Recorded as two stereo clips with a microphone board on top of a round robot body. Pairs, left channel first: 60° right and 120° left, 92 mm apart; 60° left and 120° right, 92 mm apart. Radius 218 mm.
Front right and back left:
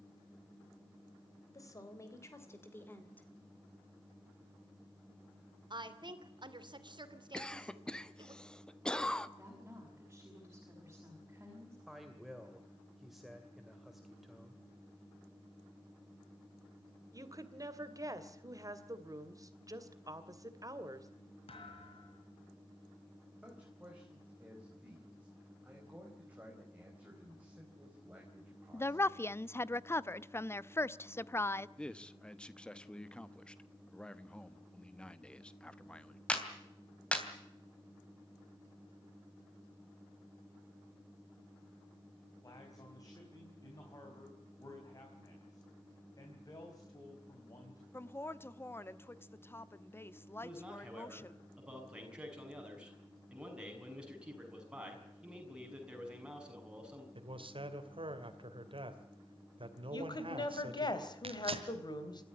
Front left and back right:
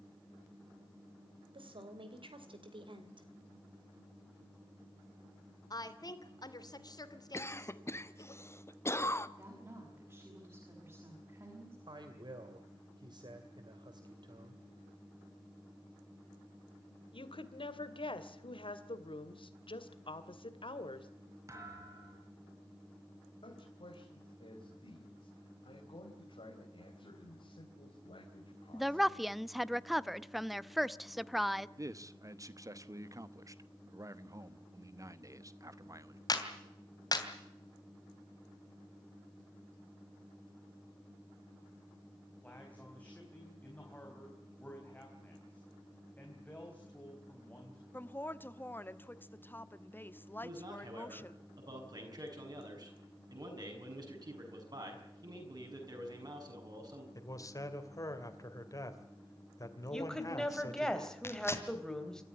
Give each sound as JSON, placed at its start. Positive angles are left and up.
{"t": 1.5, "sound": "a woman speaking", "azimuth_deg": -110, "distance_m": 4.0}
{"t": 5.7, "sound": "a woman speaking", "azimuth_deg": 95, "distance_m": 3.0}
{"t": 7.3, "sound": "a cough", "azimuth_deg": 15, "distance_m": 1.7}
{"t": 9.4, "sound": "a woman speaking", "azimuth_deg": -175, "distance_m": 6.5}
{"t": 11.9, "sound": "a man speaking", "azimuth_deg": -155, "distance_m": 2.5}
{"t": 17.1, "sound": "a woman speaking", "azimuth_deg": 70, "distance_m": 2.5}
{"t": 21.5, "sound": "a thud", "azimuth_deg": -65, "distance_m": 4.0}
{"t": 23.4, "sound": "a man speaking", "azimuth_deg": 45, "distance_m": 4.5}
{"t": 28.7, "sound": "a woman speaking", "azimuth_deg": -30, "distance_m": 0.9}
{"t": 31.8, "sound": "a man speaking", "azimuth_deg": -135, "distance_m": 1.5}
{"t": 36.3, "sound": "a clap", "azimuth_deg": 15, "distance_m": 3.0}
{"t": 42.4, "sound": "a man speaking", "azimuth_deg": -10, "distance_m": 4.0}
{"t": 47.9, "sound": "a woman speaking", "azimuth_deg": 0, "distance_m": 1.4}
{"t": 50.4, "sound": "a man speaking", "azimuth_deg": -160, "distance_m": 6.5}
{"t": 57.1, "sound": "a man speaking", "azimuth_deg": 110, "distance_m": 2.5}
{"t": 59.9, "sound": "a woman speaking", "azimuth_deg": -25, "distance_m": 3.5}
{"t": 61.2, "sound": "tearing paper", "azimuth_deg": 120, "distance_m": 2.5}